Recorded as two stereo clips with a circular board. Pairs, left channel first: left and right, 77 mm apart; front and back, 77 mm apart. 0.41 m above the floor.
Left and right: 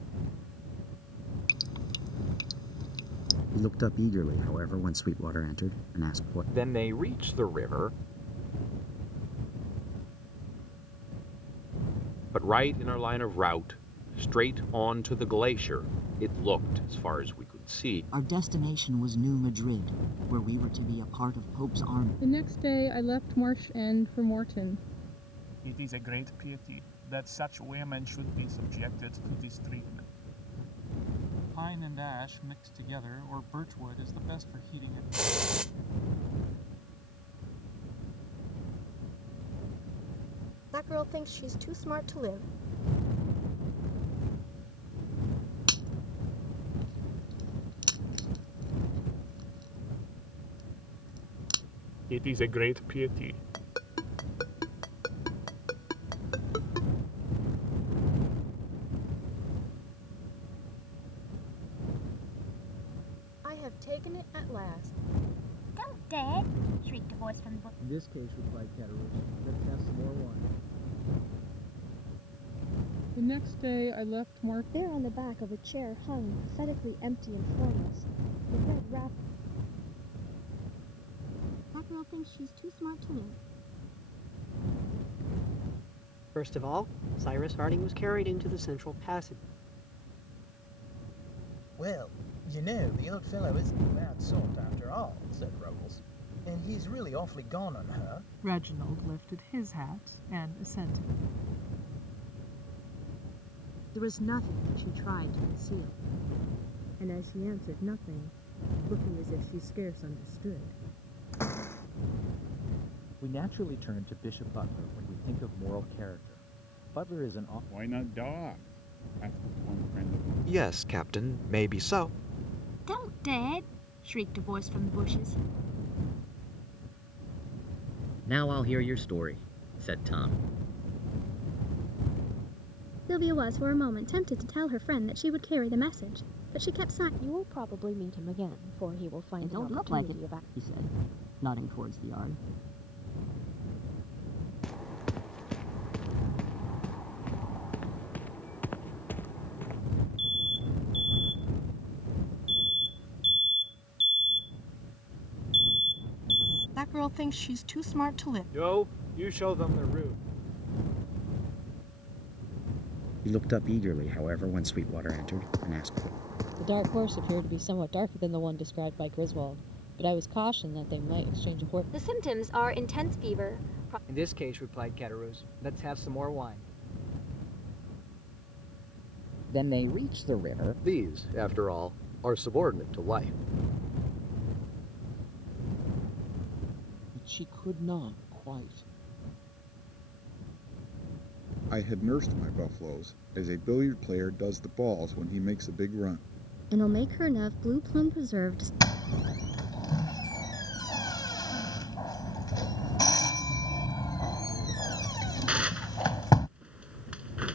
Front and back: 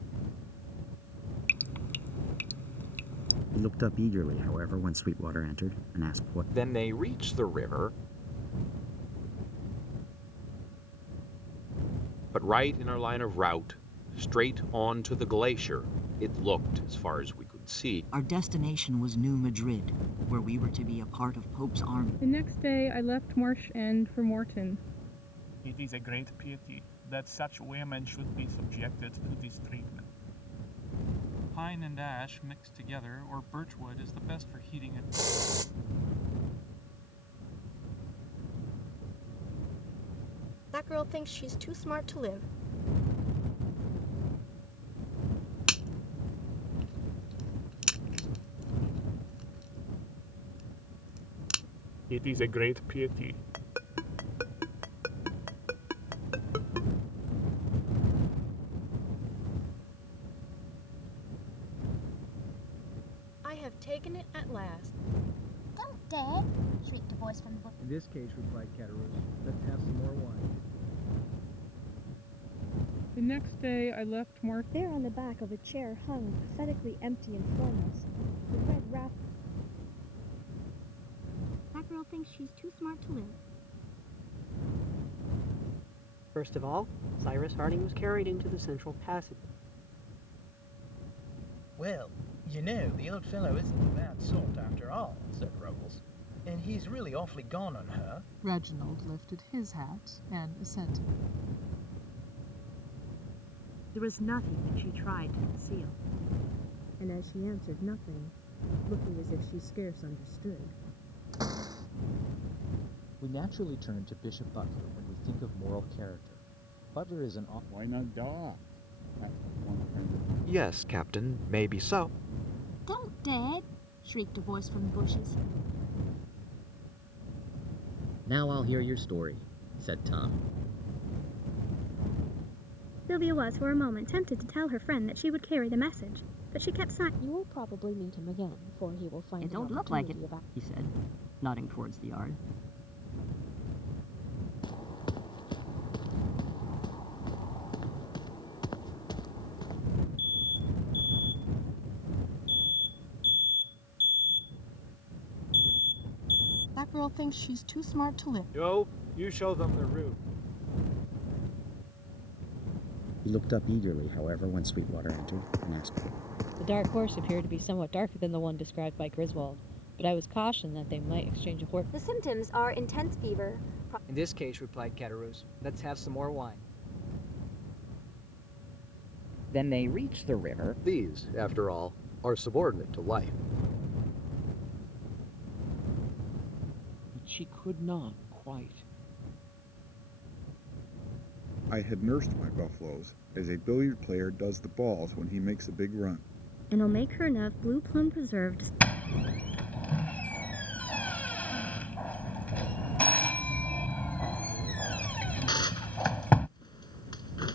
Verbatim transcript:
He looked up eagerly, however, when Sweetwater entered, and asked what... Then they reached the river, but right in our line of route, straight on to the glacier, it looked, as far as we could see. Our destination was New Madrid, where we were to be a part of Pope's army. The next day, I left Marsh End for Morton. It is a great pity that such women should be subjected to this treatment. Pine and ash mixed together, or birchwood, is the best for heating it. That girl thinks she's too smart to live. It is a great pity. I have taken it at last. Don't, Dad! Shrieked a voice from the book. In this case, replied Cataroo, let's have some more wine. The next day, I left Mark. There on the back of a chair hung, pathetically empty and formless, the red wrap. That girl thinks she's too smart to live. First of all, Cyrus Harding was carried into the central passage. Well, you know, the old fellow isn't a bad sort after all, said Ruggles. And he's really awfully gone on her. Reginald lifted his hat and assented. There was nothing that she tried to conceal. And as she answered nothing, looking as if she scarce understood. We naturally turn to Bishop Butler when we think of moral character. Butler is an... Why not dog? Asked one friend of mine. Yes, Captain, maybe so. Don't, Dad! Shrieked a voice from the bushes. Now I'll hear your story, said Tom. Sylvia was for a moment tempted to tell her friend that she would carry the message, but she kept silent. You will probably meet him again, for he will find it don't look like it, about he said, nodding towards the yard. That girl thinks she's too smart to live. Joe, you show them their room. He looked up eagerly, however, when Sweetwater entered, and asked him. The dark horse appeared to be somewhat darker than the one described by Griswold, but I was cautioned that they might exchange a horse. The symptoms are intense fever. In this case, replied Cataroo, let's have some more wine. Then they reached the river. These, after all, are subordinate to life. She could not quite. I had nursed my buffaloes, as a billiard player does the balls when he makes a big run. And I'll make her enough blue plum preserved.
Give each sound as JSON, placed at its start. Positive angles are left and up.
{"t": 1.5, "sound": "dripping", "azimuth_deg": 65}
{"t": 3.5, "sound": "a man speaking", "azimuth_deg": 125}
{"t": 6.5, "sound": "a man speaking", "azimuth_deg": -75}
{"t": 12.3, "sound": "a man speaking", "azimuth_deg": 70}
{"t": 18.1, "sound": "a man speaking", "azimuth_deg": -100}
{"t": 22.2, "sound": "a woman speaking", "azimuth_deg": 65}
{"t": 25.6, "sound": "a woman speaking", "azimuth_deg": -55}
{"t": 31.5, "sound": "a man speaking", "azimuth_deg": -80}
{"t": 35.1, "sound": "a hiss", "azimuth_deg": -165}
{"t": 40.7, "sound": "a woman speaking", "azimuth_deg": -90}
{"t": 45.7, "sound": "a crack", "azimuth_deg": -100}
{"t": 52.1, "sound": "a woman speaking", "azimuth_deg": -140}
{"t": 53.5, "sound": "a ringtone", "azimuth_deg": 125}
{"t": 63.4, "sound": "a woman speaking", "azimuth_deg": -85}
{"t": 65.8, "sound": "a woman speaking", "azimuth_deg": 25}
{"t": 67.8, "sound": "a man speaking", "azimuth_deg": -75}
{"t": 73.2, "sound": "a woman speaking", "azimuth_deg": -70}
{"t": 74.7, "sound": "a woman speaking", "azimuth_deg": -125}
{"t": 81.7, "sound": "a woman speaking", "azimuth_deg": -105}
{"t": 86.3, "sound": "a man speaking", "azimuth_deg": 165}
{"t": 91.8, "sound": "a man speaking", "azimuth_deg": 70}
{"t": 98.4, "sound": "a woman speaking", "azimuth_deg": -150}
{"t": 104.0, "sound": "a woman speaking", "azimuth_deg": 65}
{"t": 107.0, "sound": "a woman speaking", "azimuth_deg": -40}
{"t": 111.3, "sound": "a door slam", "azimuth_deg": 145}
{"t": 113.2, "sound": "a man speaking", "azimuth_deg": 30}
{"t": 117.7, "sound": "a man speaking", "azimuth_deg": 170}
{"t": 120.5, "sound": "a man speaking", "azimuth_deg": -165}
{"t": 122.9, "sound": "a woman speaking", "azimuth_deg": -10}
{"t": 128.3, "sound": "a man speaking", "azimuth_deg": 165}
{"t": 133.1, "sound": "a woman speaking", "azimuth_deg": -120}
{"t": 137.2, "sound": "a woman speaking", "azimuth_deg": -15}
{"t": 139.4, "sound": "a man speaking", "azimuth_deg": -100}
{"t": 144.6, "sound": "footsteps", "azimuth_deg": 5}
{"t": 150.2, "sound": "an alarm", "azimuth_deg": -10}
{"t": 156.8, "sound": "a woman speaking", "azimuth_deg": 0}
{"t": 158.5, "sound": "a man speaking", "azimuth_deg": -50}
{"t": 163.2, "sound": "a man speaking", "azimuth_deg": -5}
{"t": 165.1, "sound": "footsteps", "azimuth_deg": -125}
{"t": 166.6, "sound": "a woman speaking", "azimuth_deg": -70}
{"t": 171.9, "sound": "a woman speaking", "azimuth_deg": -20}
{"t": 174.1, "sound": "a man speaking", "azimuth_deg": -105}
{"t": 179.5, "sound": "a man speaking", "azimuth_deg": -110}
{"t": 180.8, "sound": "a man speaking", "azimuth_deg": -50}
{"t": 187.1, "sound": "a woman speaking", "azimuth_deg": -110}
{"t": 191.7, "sound": "a man speaking", "azimuth_deg": -130}
{"t": 196.7, "sound": "a woman speaking", "azimuth_deg": -65}
{"t": 198.8, "sound": "a doorbell", "azimuth_deg": 70}
{"t": 205.5, "sound": "dishes clattering", "azimuth_deg": -15}